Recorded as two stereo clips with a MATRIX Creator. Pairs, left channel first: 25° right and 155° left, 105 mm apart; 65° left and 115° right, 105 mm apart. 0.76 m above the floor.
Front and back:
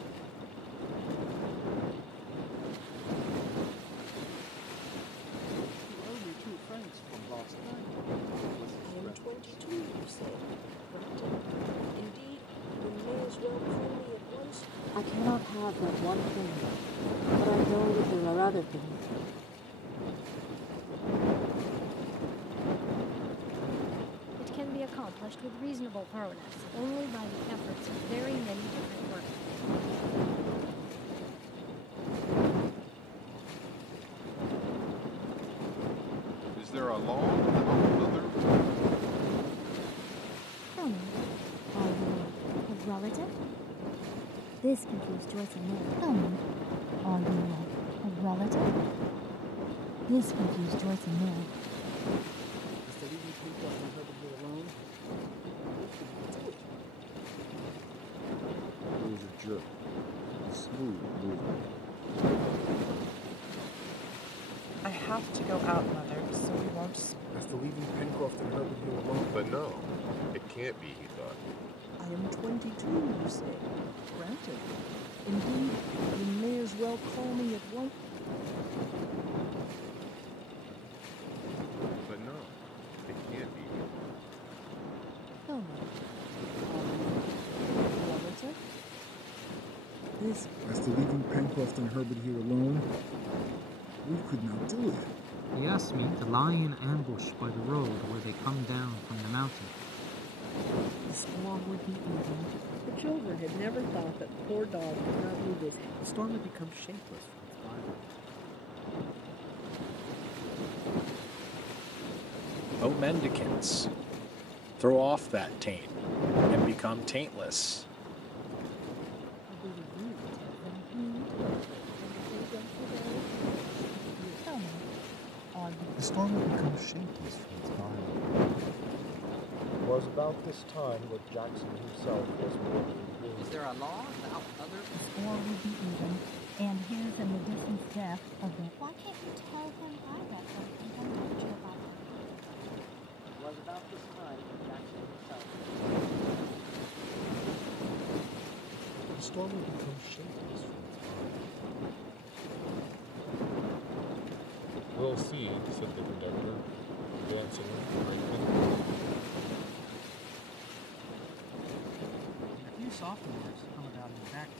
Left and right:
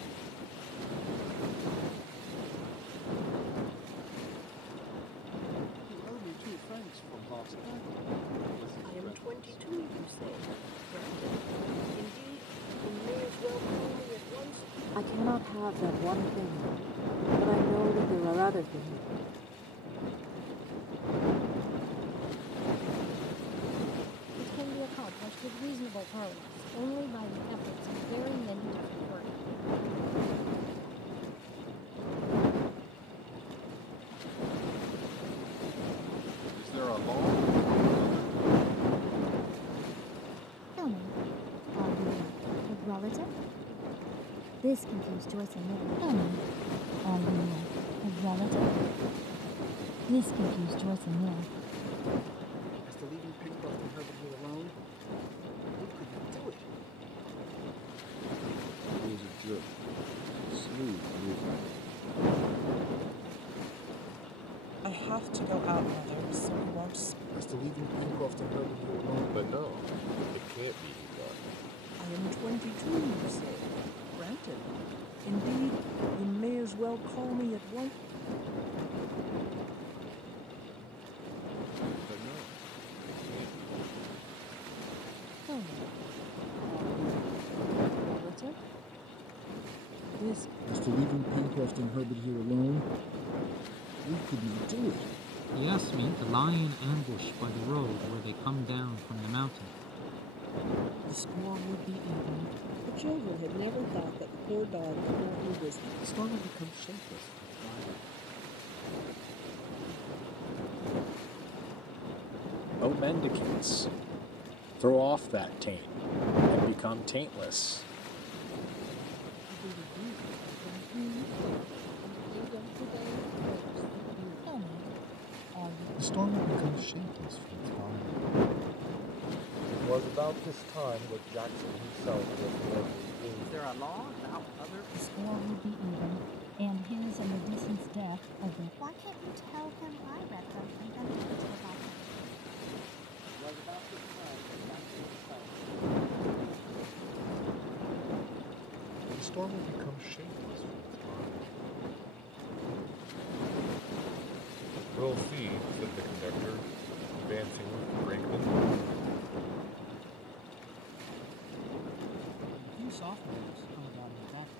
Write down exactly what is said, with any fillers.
Only two friends from last night. I am twenty-two, you said, right? Indeed, you may as well call me at once. I cannot have that one thing, but I know that there are other things. It can be accomplished with reasonable thoroughness, only by the efforts of very many different workers. Is there a law or another? Tell me, are you a relative? This confused Joyce and Mary. Tell me, are you a relative? This confused Joyce and Mary. Mister Leaving Pink wasn't hurt here alone. We couldn't do it. It was a jerk. Smooth movement. I have to go out, Mother, so he won't speak. Mister Leaving Pencroft and Herbert you alone? But no, it can't be, he thought. I am twenty-two, you say. Granted. Indeed, you may as well call me at once. But no, it can't be. Tell me, are you a relative? This... Mister Leaving Pencroft and Herbert here alone? We could not do it. He asked me to lie in ambush by the road where they come down from the mountain. The squall would be eaten. The children had never thought that the poor dog could not do this. The storm had become shapeless and violent. O mendicants, throw off that taint and become taintless. The storm had become shapeless for its violence. It was about this time that Jackson himself was mortally wounded. Is there a law without others? The score would be even, and his and the distance death of the... Why can't you tell him I read something and told you about it? It was about this time that Jackson himself was mortally wounded. The storm would become shapeless for its violence. We'll see, said the conductor, advancing gravely. These sophomores come about in the back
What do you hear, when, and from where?
5.9 s a man speaking: 30° left
8.8 s a woman speaking: 40° right
14.9 s a woman speaking: 60° right
24.4 s a woman speaking: 70° left
36.6 s a man speaking: 75° left
40.8 s a woman speaking: 75° right
46.0 s a woman speaking: 150° right
52.8 s a man speaking: 170° left
59.0 s a man speaking: 145° right
64.8 s a woman speaking: 100° right
67.3 s a man speaking: 50° left
69.3 s a man speaking: 120° right
72.0 s a woman speaking: 165° right
82.1 s a man speaking: 120° right
85.5 s a woman speaking: 145° right
90.7 s a man speaking: 140° right
95.5 s a man speaking: 145° right
101.1 s a woman speaking: 90° right
102.9 s a woman speaking: 95° right
106.0 s a man speaking: 90° left
112.8 s a man speaking: 70° left
119.5 s a woman speaking: 145° right
124.5 s a woman speaking: 125° right
126.0 s a man speaking: 145° right
129.7 s a man speaking: 55° right
133.4 s a man speaking: 65° left
134.9 s a woman speaking: 95° right
138.8 s a woman speaking: 165° right
143.3 s a man speaking: 105° right
149.2 s a man speaking: 35° right
155.0 s a man speaking: 40° right
162.6 s a man speaking: 105° right